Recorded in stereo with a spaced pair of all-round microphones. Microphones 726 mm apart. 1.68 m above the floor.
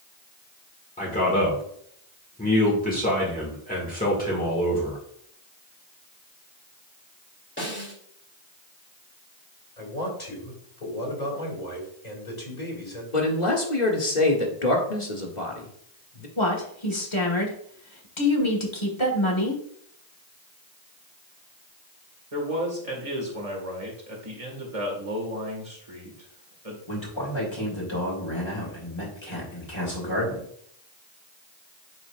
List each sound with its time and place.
1.0 s a man speaking: 10° left (ahead or behind), 1.9 m
7.6 s a snare drum: 15° left (ahead or behind), 3 m
9.8 s a man speaking: 70° left (ahead or behind), 3 m
13.1 s a man speaking: 75° left (ahead or behind), 2 m
16.4 s a woman speaking: 40° left (ahead or behind), 1.8 m
22.3 s a man speaking: 50° right (ahead or behind), 2.0 m
26.9 s a man speaking: 35° left (ahead or behind), 3 m